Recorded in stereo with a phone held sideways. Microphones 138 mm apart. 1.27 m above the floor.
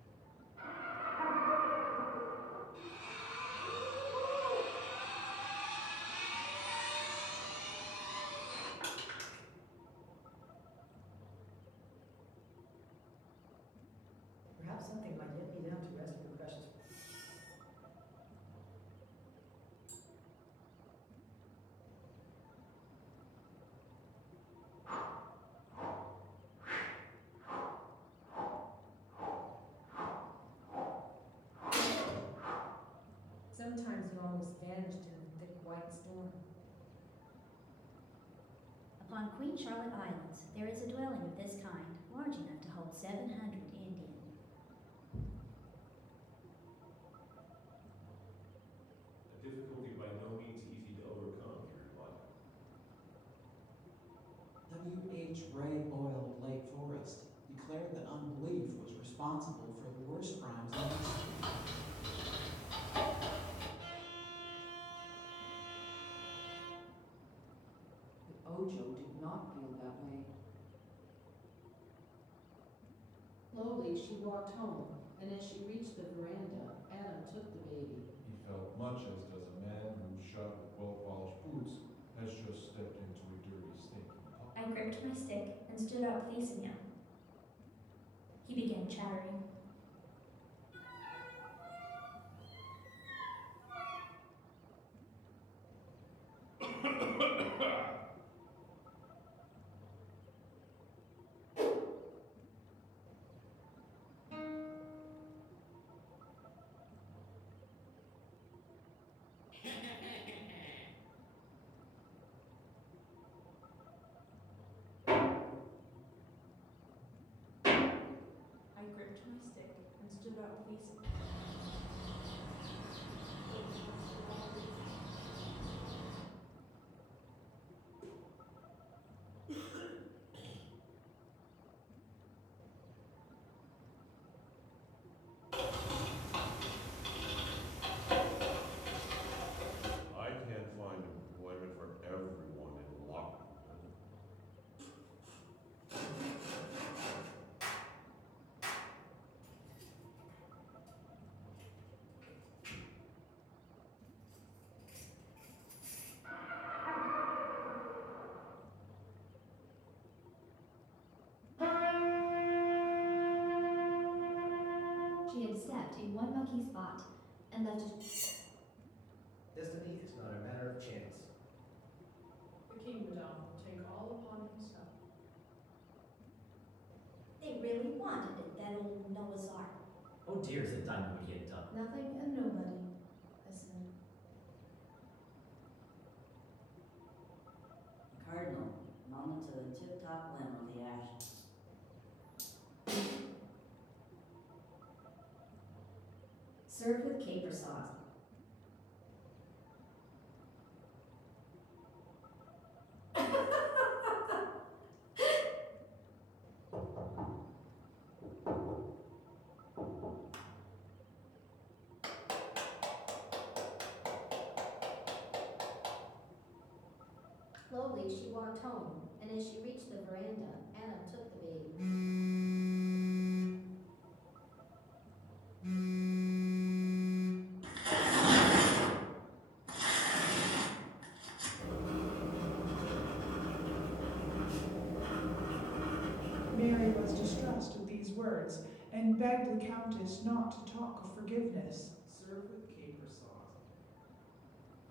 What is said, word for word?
Perhaps something might get me down to rescue the precious. Sometimes he almost vanished in the thick white storm. Upon Queen Charlotte Islands, there is a dwelling of this kind, large enough to hold seven hundred Indians. A difficulty by no means easy to overcome here in London. W H Ray Boyle of Lake Forest declared that unbelief was responsible for the worst crimes in history. Ojo did not feel that way. Slowly, she walked home, and as she reached the veranda, Adam took the baby. He felt much as does a man who, shod with well-polished boots, has just stepped into a dirty, stinking pub. I gripped my stick and stood up facing him. He began chattering. I gripped my stick and stood up facing him. I can't find employment for everyone in Lockwood. She had stepped in one lucky spot and left it. Destiny is not a matter of chance. The king, madame, will take all upon himself. They really wanted it, that old Noah's Ark. Oh dear, said Diamond what he had done. Nothing and nobody, I said. Cardinal, moment to the tip-top limb of the action. Served with caper sauce. Slowly, she walked home, and as she reached the veranda, Adam took the baby. Mary was distressed at these words, and begged the Countess not to talk of forgiveness. Serve with caper sauce.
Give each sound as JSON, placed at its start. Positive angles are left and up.
{"t": 0.6, "sound": "laughter", "side_deg": -35, "distance_m": 1.0}
{"t": 2.7, "sound": "a splash", "side_deg": -5, "distance_m": 1.8}
{"t": 8.8, "sound": "crushing", "side_deg": -15, "distance_m": 1.5}
{"t": 14.6, "sound": "a man speaking", "side_deg": -65, "distance_m": 0.7}
{"t": 16.8, "sound": "a squeak", "side_deg": -55, "distance_m": 0.7}
{"t": 19.9, "sound": "tapping", "side_deg": 15, "distance_m": 0.9}
{"t": 24.9, "sound": "a whoosh", "side_deg": 10, "distance_m": 0.6}
{"t": 31.7, "sound": "a gunshot", "side_deg": -10, "distance_m": 1.9}
{"t": 33.5, "sound": "a woman speaking", "side_deg": 30, "distance_m": 0.8}
{"t": 39.0, "sound": "a woman speaking", "side_deg": -10, "distance_m": 0.6}
{"t": 45.1, "sound": "a thud", "side_deg": 35, "distance_m": 1.3}
{"t": 49.3, "sound": "a man speaking", "side_deg": 10, "distance_m": 1.8}
{"t": 54.7, "sound": "a woman speaking", "side_deg": -30, "distance_m": 1.8}
{"t": 60.7, "sound": "a bird", "side_deg": -5, "distance_m": 1.7}
{"t": 63.8, "sound": "a violin", "side_deg": -30, "distance_m": 0.5}
{"t": 68.3, "sound": "a woman speaking", "side_deg": 5, "distance_m": 0.6}
{"t": 73.5, "sound": "a woman speaking", "side_deg": 85, "distance_m": 1.0}
{"t": 78.2, "sound": "a man speaking", "side_deg": 55, "distance_m": 1.0}
{"t": 84.5, "sound": "a woman speaking", "side_deg": 70, "distance_m": 0.8}
{"t": 90.7, "sound": "a violin", "side_deg": -15, "distance_m": 1.5}
{"t": 96.6, "sound": "a cough", "side_deg": -40, "distance_m": 0.5}
{"t": 101.6, "sound": "a whoosh", "side_deg": 60, "distance_m": 0.8}
{"t": 104.3, "sound": "a guitar", "side_deg": -55, "distance_m": 0.9}
{"t": 109.5, "sound": "laughter", "side_deg": 75, "distance_m": 0.6}
{"t": 115.1, "sound": "hammering", "side_deg": -25, "distance_m": 1.3}
{"t": 118.8, "sound": "a woman speaking", "side_deg": 30, "distance_m": 0.7}
{"t": 121.0, "sound": "a bird", "side_deg": -10, "distance_m": 1.9}
{"t": 128.0, "sound": "footsteps", "side_deg": 20, "distance_m": 1.3}
{"t": 129.5, "sound": "a cough", "side_deg": -50, "distance_m": 0.6}
{"t": 135.5, "sound": "a bird", "side_deg": 0, "distance_m": 1.1}
{"t": 140.1, "sound": "a man speaking", "side_deg": -10, "distance_m": 0.5}
{"t": 144.8, "sound": "sawing", "side_deg": -45, "distance_m": 0.5}
{"t": 147.6, "sound": "a clap", "side_deg": 5, "distance_m": 2.0}
{"t": 149.4, "sound": "keys jangling", "side_deg": 5, "distance_m": 1.7}
{"t": 156.2, "sound": "laughter", "side_deg": 0, "distance_m": 1.2}
{"t": 161.6, "sound": "a trumpet", "side_deg": -10, "distance_m": 0.9}
{"t": 165.3, "sound": "a woman speaking", "side_deg": 0, "distance_m": 1.1}
{"t": 168.0, "sound": "cutlery clinking", "side_deg": 35, "distance_m": 1.1}
{"t": 169.6, "sound": "a man speaking", "side_deg": 20, "distance_m": 1.1}
{"t": 172.7, "sound": "a woman speaking", "side_deg": -10, "distance_m": 1.8}
{"t": 177.4, "sound": "a woman speaking", "side_deg": -45, "distance_m": 1.1}
{"t": 180.3, "sound": "a man speaking", "side_deg": -20, "distance_m": 1.3}
{"t": 181.7, "sound": "a woman speaking", "side_deg": -15, "distance_m": 2.0}
{"t": 188.1, "sound": "a man speaking", "side_deg": 25, "distance_m": 1.5}
{"t": 191.2, "sound": "a dropped coin", "side_deg": 20, "distance_m": 0.8}
{"t": 192.9, "sound": "a snare drum", "side_deg": 0, "distance_m": 2.0}
{"t": 196.7, "sound": "a woman speaking", "side_deg": 20, "distance_m": 1.6}
{"t": 203.1, "sound": "a giggle", "side_deg": 35, "distance_m": 1.2}
{"t": 206.7, "sound": "knocking", "side_deg": -30, "distance_m": 1.0}
{"t": 210.3, "sound": "crushing", "side_deg": -45, "distance_m": 0.7}
{"t": 212.0, "sound": "a clap", "side_deg": -40, "distance_m": 0.8}
{"t": 217.7, "sound": "a woman speaking", "side_deg": 15, "distance_m": 1.1}
{"t": 221.8, "sound": "a phone buzzing", "side_deg": -5, "distance_m": 0.9}
{"t": 227.6, "sound": "tearing paper", "side_deg": -40, "distance_m": 0.6}
{"t": 231.6, "sound": "writing", "side_deg": 20, "distance_m": 1.2}
{"t": 236.5, "sound": "a woman speaking", "side_deg": -50, "distance_m": 0.8}
{"t": 242.1, "sound": "a woman speaking", "side_deg": 25, "distance_m": 0.8}